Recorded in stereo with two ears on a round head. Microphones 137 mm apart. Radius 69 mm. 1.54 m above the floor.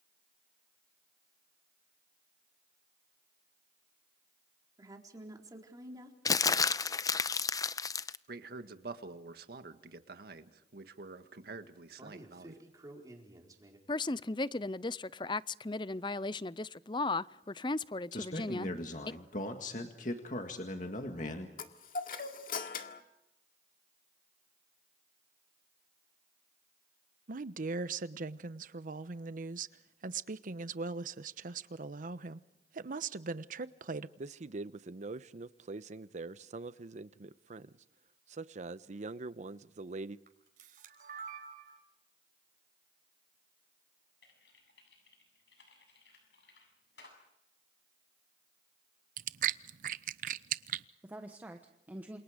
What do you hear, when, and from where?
4.8 s a woman speaking: 25° right (ahead or behind), 4 m
6.2 s crumpling: 25° left (ahead or behind), 0.5 m
8.3 s a man speaking: 70° right (ahead or behind), 1.8 m
12.0 s a man speaking: 25° right (ahead or behind), 4.5 m
13.9 s a woman speaking: 30° left (ahead or behind), 0.5 m
18.1 s a man speaking: 55° left (ahead or behind), 1.9 m
21.6 s a chime: 60° left (ahead or behind), 1.8 m
27.3 s a woman speaking: 60° right (ahead or behind), 1.1 m
34.2 s a man speaking: 50° right (ahead or behind), 0.9 m
40.3 s a camera shutter: 55° right (ahead or behind), 4.5 m
44.2 s typing on a keyboard: 80° left, 7.5 m
49.2 s chewing: 55° right (ahead or behind), 0.6 m
51.0 s a woman speaking: 10° right (ahead or behind), 1.3 m